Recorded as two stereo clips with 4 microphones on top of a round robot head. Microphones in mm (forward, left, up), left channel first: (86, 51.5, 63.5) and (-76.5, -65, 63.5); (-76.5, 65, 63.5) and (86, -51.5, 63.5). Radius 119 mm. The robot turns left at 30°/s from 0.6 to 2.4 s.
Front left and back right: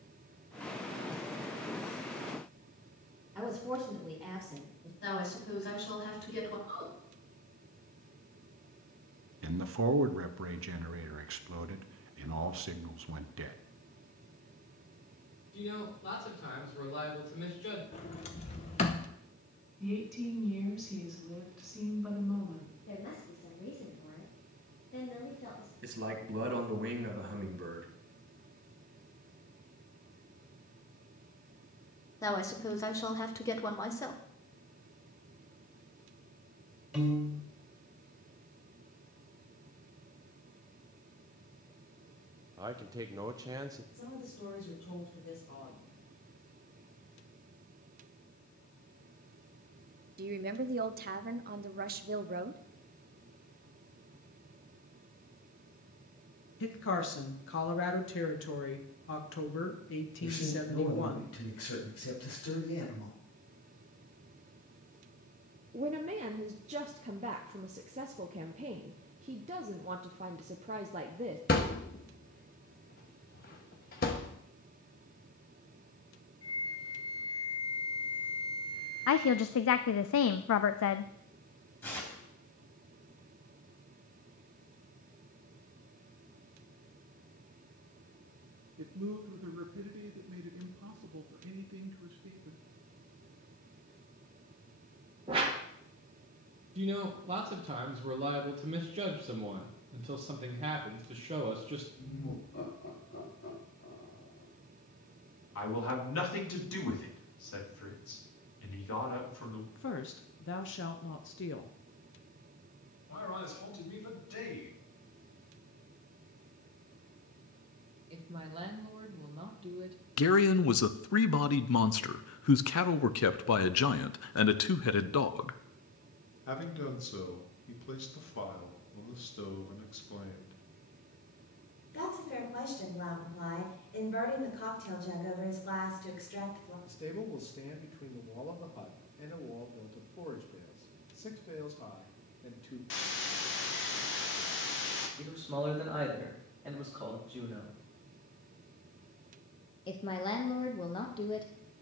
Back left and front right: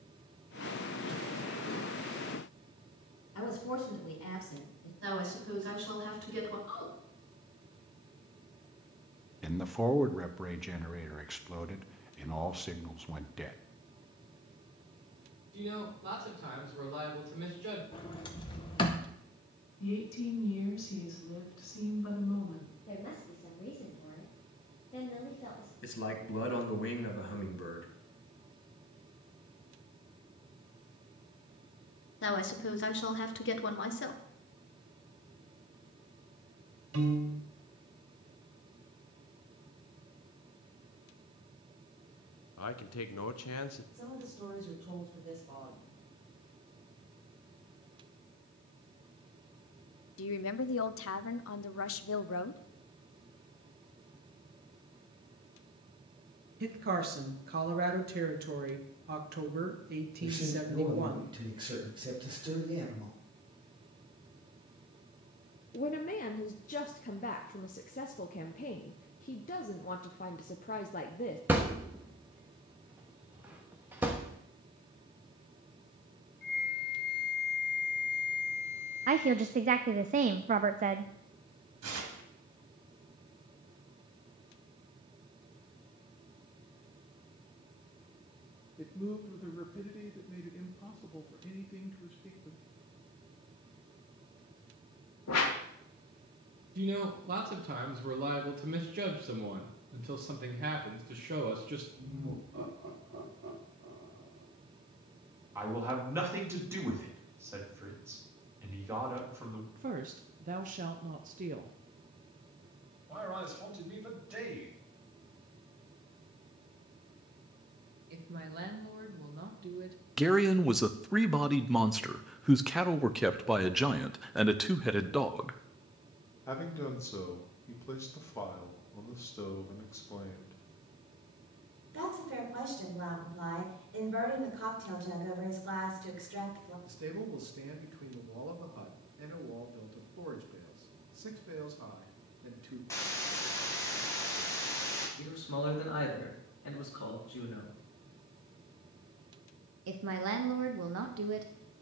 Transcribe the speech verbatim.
I was fortunately absent. Now I suppose I shall have to get one. Oh. Then the forward rep ray generator exploded and all signals went dead. You know, lots of times we're liable to misjudge. The eighteen years he has lived seem but a moment. There must be some reason for it. Then Lily felt this. It's like blood on the wing of a hummingbird. Now I suppose I shall have to get one myself. I can take no chance. Some of the stories are told for this volume. Do you remember the old tavern on the Rushville Road? Kit Carson, Colorado Territory, October eighteen seventy-one. To exert except to stir the animal. When a man has just come back from a successful campaign, he doesn't want to find a surprise like this. I feel just exactly the same, Robert said. It moved with a rapidity that made it impossible for anything to escape it. You know, lots of times we're liable to misjudge someone until something happens to show us just... I will have nothing to do with it, said Fritz, and he got up from the... First, thou shalt not steal. Fire eyes haunted me for days. If my landlord will not do it... Garion was a three-bodied monster whose cattle were kept by a giant and a two-headed dog. Having done so, he placed the file on the stove and exclaimed, That's a fair question, Blount replied, inverting the cocktail jug over his glass to extract... The stable will stand between the wall of the hut and a wall built of forage bales, six bales high and two... He was smaller than either, and was called Juno. If my landlord will not do it,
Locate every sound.
3.4 s a woman speaking: 130° left, 4 m
5.0 s a woman speaking: straight ahead, 7 m
6.7 s a woman speaking: 165° left, 1.9 m
9.4 s a man speaking: 125° right, 0.9 m
15.5 s a man speaking: straight ahead, 6 m
17.9 s a sliding door: 85° left, 0.8 m
19.8 s a woman speaking: 130° left, 4.5 m
22.9 s a woman speaking: 85° left, 3 m
25.8 s a man speaking: 175° left, 1.9 m
32.2 s a woman speaking: 110° left, 1.4 m
36.9 s a piano: 55° right, 2.5 m
42.6 s a man speaking: 145° left, 0.8 m
43.9 s a woman speaking: 25° left, 6.5 m
50.2 s a woman speaking: 170° left, 0.7 m
56.6 s a woman speaking: 10° left, 1.7 m
60.2 s a man speaking: 35° left, 6 m
65.7 s a woman speaking: 175° left, 0.6 m
71.5 s a thud: 40° left, 1.1 m
76.4 s a flute: 105° left, 1.2 m
79.1 s a woman speaking: 20° left, 0.5 m
81.8 s tearing paper: 45° right, 2.5 m
88.8 s a man speaking: 125° right, 1.1 m
95.3 s a whoosh: 150° left, 1.7 m
96.8 s a man speaking: 85° right, 1.6 m
102.0 s laughter: 5° left, 5 m
105.5 s a man speaking: 40° left, 3.5 m
109.8 s a woman speaking: 10° left, 0.7 m
113.1 s a man speaking: 45° left, 7.5 m
118.1 s a woman speaking: 80° right, 1.5 m
120.2 s a man speaking: 55° left, 0.7 m
126.5 s a man speaking: 65° left, 2 m
131.9 s a woman speaking: 5° right, 6.5 m
136.8 s a man speaking: 25° right, 2.5 m
142.9 s a hiss: 70° left, 2 m
145.2 s a man speaking: 130° left, 2.5 m
149.9 s a woman speaking: 30° right, 1.1 m